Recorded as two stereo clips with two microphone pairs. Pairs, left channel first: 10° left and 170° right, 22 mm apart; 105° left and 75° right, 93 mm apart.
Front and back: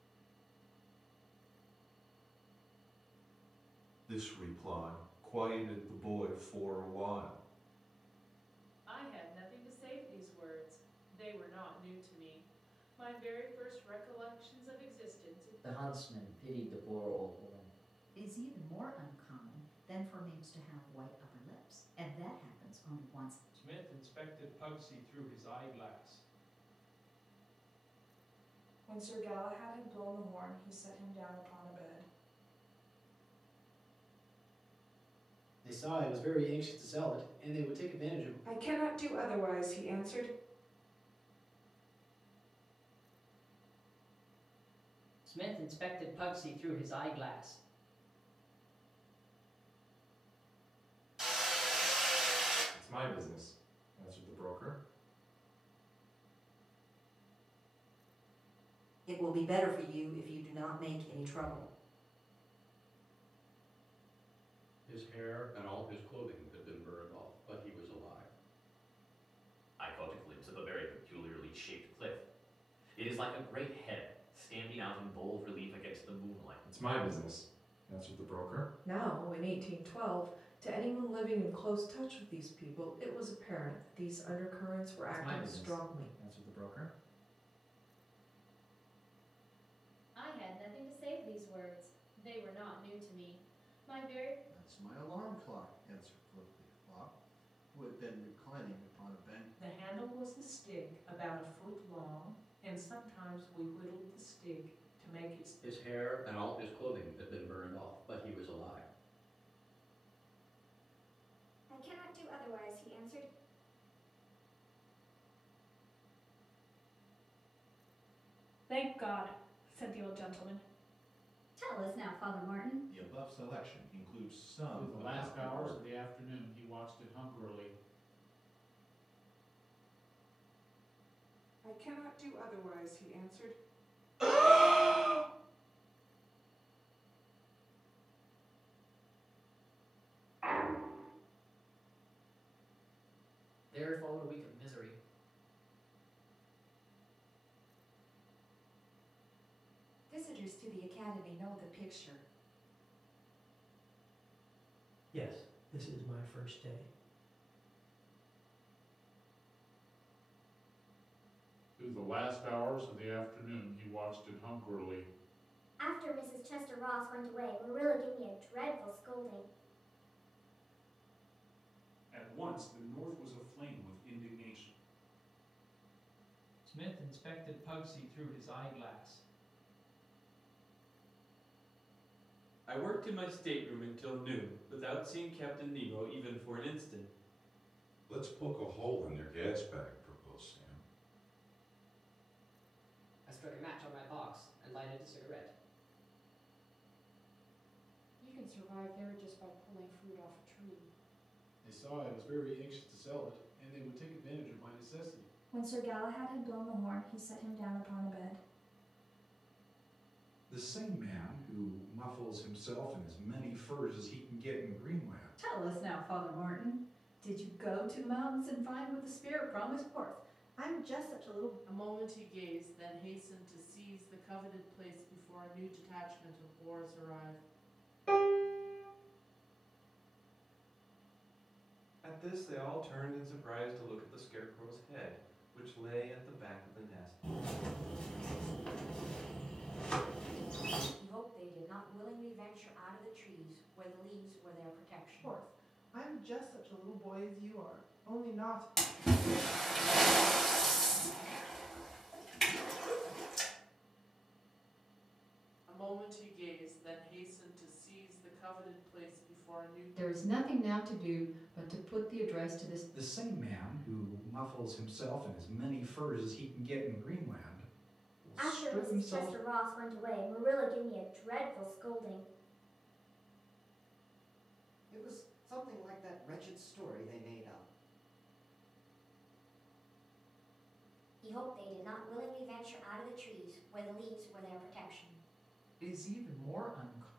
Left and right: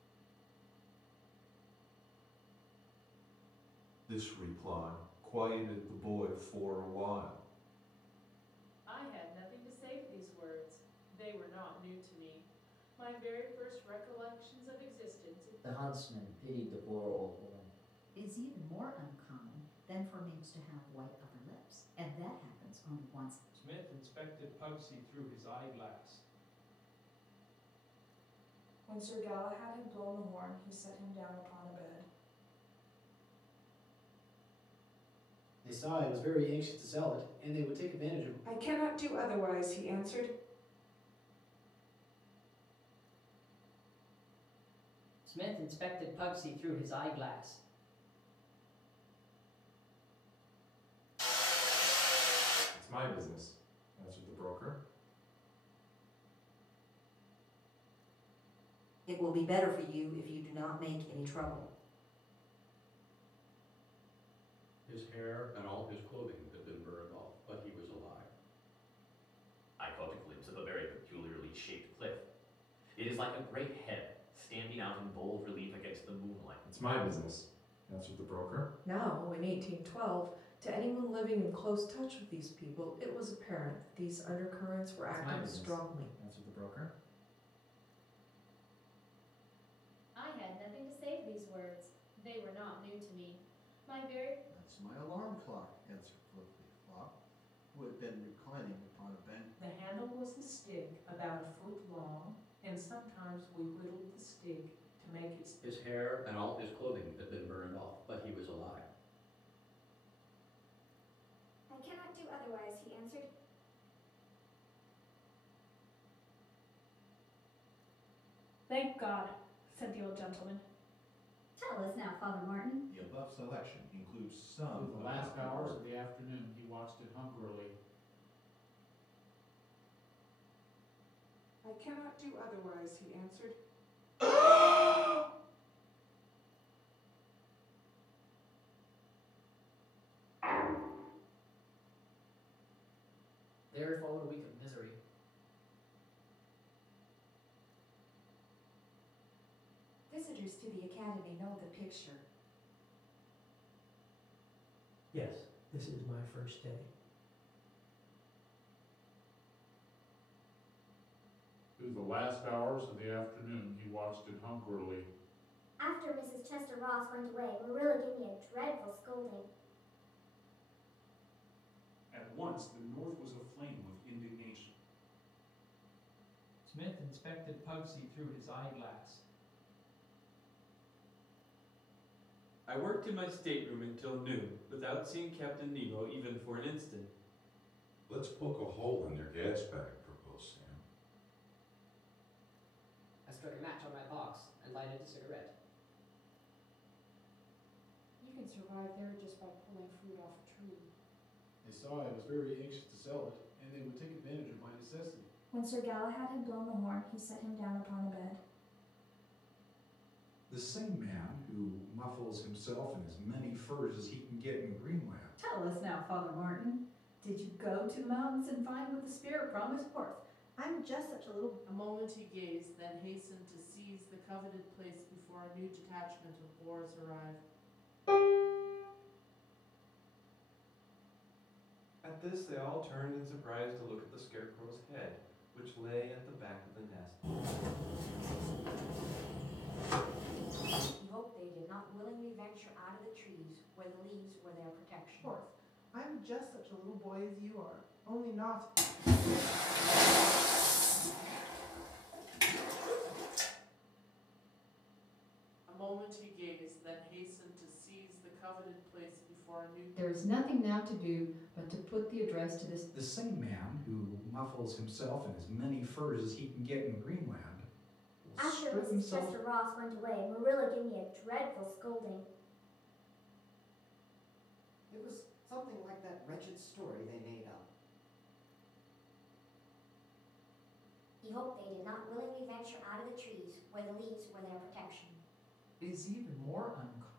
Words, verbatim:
This reply quieted the boy for a while. I had nothing to say to these words. They were not new to me. My very first recollections of existence. The huntsman pitied the poor old woman. It is even more uncommon than for males to have white upper lips, and that happens only once. Smith inspected Pugsy through his eyeglass. When Sir Galahad had blown the horn, he set him down upon a bed. They saw he was very anxious to sell it, and they would take advantage of him. I cannot do otherwise, he answered. Smith inspected Pugsy through his eyeglass. It's my business, answered the broker. It will be better for you if you do not make any trouble. His hair and all his clothing had been burned off, but he was alive. I caught a glimpse of a very peculiarly shaped cliff. It is like a great head, standing out in bold relief against the moonlight. It's my business, answered the broker. Now, in eighteen twelve, to anyone living in close touch with these people, it was apparent that these undercurrents were acting strongly, answered the broker. I had nothing to say to these words. They were not new to me. My very... That's my alarm clock, answered Flip-the Flop, who had been reclining upon a bench. The handle was a stick about a foot long, and sometimes we whittled the stick to make it... His hair and all his clothing had been burned off, but he was alive. I cannot do otherwise, he answered. Thank God, said the old gentleman. Tell us now, Father Martin. The above selection includes some... In the last hours of the afternoon, he watched it hungrily. I cannot do otherwise, he answered. There followed a week of misery. Visitors to the Academy know the picture. Yes, this is my first day. Through the last hours of the afternoon, he watched it hungrily. After Missus Chester Ross went away, Marilla gave me a dreadful scolding. At once, the north was aflame with indignation. Smith inspected Pugsy through his eyeglass. I worked in my stateroom until noon, without seeing Captain Nemo even for an instant. Let's poke a hole in their gas bag, proposed Sam. I struck a match on my box and lighted a cigarette. You can survive there just by pulling fruit off a tree. They saw I was very anxious to sell it, and they would take advantage of my necessity. When Sir Galahad had blown the horn, he set him down upon a bed. The same man who muffles himself in as many furs as he can get in Greenland. Tell us now, Father Martin. Did you go to the mountains and find what the spirit promised forth? I'm just such a little... A moment he gazed, then hastened to seize the coveted place before a new detachment of oars arrived. At this, they all turned in surprise to look at the scarecrow's head, which lay at the back of the nest. We hope they did not willingly venture out of the trees where the leaves were their protection. Of course. I'm just such a little boy as you are, only not... A moment he gazed, then hastened to seize the coveted place before a new... There is nothing now to do but to put the address to this... The same man who muffles himself in as many furs as he can get in Greenland. After Missus Himself... Chester Ross went away, Marilla gave me a dreadful scolding. It was something like that wretched story they made up. He hoped they did not willingly venture out of the trees where the leaves were their protection. It is even more uncommon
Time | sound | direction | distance
4.1 | a man speaking | 105° right | 1.3 m
8.9 | a woman speaking | 125° left | 1.5 m
15.6 | a man speaking | 70° right | 1.4 m
18.1 | a woman speaking | 70° right | 0.9 m
23.5 | a man speaking | 70° right | 1.5 m
28.9 | a woman speaking | 165° left | 1.3 m
35.6 | a man speaking | 110° right | 1.6 m
38.5 | a woman speaking | 30° left | 1.1 m
45.3 | a man speaking | 135° right | 1.5 m
51.2 | hammering | 140° left | 1.6 m
52.7 | a man speaking | straight behind | 1.2 m
59.1 | a woman speaking | 175° left | 1.1 m
61.4 | breathing | 65° left | 1.0 m
64.9 | a man speaking | 45° left | 1.4 m
69.8 | a man speaking | 50° left | 1.3 m
76.7 | a man speaking | 155° left | 1.9 m
78.8 | a woman speaking | 15° left | 1.0 m
85.1 | a man speaking | 60° left | 1.9 m
90.2 | a woman speaking | 15° left | 1.3 m
94.5 | a man speaking | 55° left | 1.8 m
99.6 | a woman speaking | 70° right | 1.7 m
105.6 | a man speaking | 20° left | 1.4 m
111.7 | a woman speaking | 50° left | 1.2 m
118.7 | a woman speaking | 55° left | 1.8 m
121.6 | a woman speaking | 130° left | 0.9 m
122.9 | a man speaking | 50° left | 1.9 m
124.8 | a man speaking | 90° right | 1.8 m
131.6 | a woman speaking | 100° left | 1.1 m
134.2 | a gasp | 150° right | 0.9 m
140.4 | a clunk | 150° right | 0.6 m
143.7 | a man speaking | 105° left | 1.1 m
150.1 | a woman speaking | 110° left | 1.1 m
155.1 | a man speaking | 70° left | 1.3 m
161.8 | a man speaking | 150° left | 1.3 m
165.8 | a woman speaking | 60° right | 1.0 m
172.1 | a man speaking | 170° left | 1.8 m
176.7 | a man speaking | 50° left | 1.5 m
182.7 | a man speaking | 5° right | 1.2 m
188.1 | a man speaking | 50° left | 1.3 m
193.3 | a man speaking | 140° right | 1.4 m
198.2 | a woman speaking | 45° right | 1.8 m
201.6 | a man speaking | 110° left | 1.1 m
205.5 | a woman speaking | 50° left | 1.9 m
210.5 | a man speaking | 160° right | 1.4 m
215.4 | a woman speaking | 20° right | 1.0 m
219.9 | a woman speaking | straight behind | 0.9 m
221.7 | a woman speaking | 120° right | 1.9 m
228.1 | a piano | 75° left | 0.9 m
232.0 | a man speaking | 45° left | 1.1 m
237.2 | a bird | 20° right | 0.8 m
241.0 | a woman speaking | 150° left | 1.4 m
245.2 | a woman speaking | 15° left | 0.9 m
248.8 | a splash | 70° right | 0.9 m
255.7 | a woman speaking | 45° right | 1.6 m
260.0 | a woman speaking | 110° left | 1.1 m
262.9 | a man speaking | 160° right | 1.2 m
268.4 | a woman speaking | 145° left | 1.6 m
274.9 | a man speaking | 155° left | 1.7 m
281.2 | a woman speaking | 60° right | 1.5 m
285.8 | a woman speaking | 115° right | 1.4 m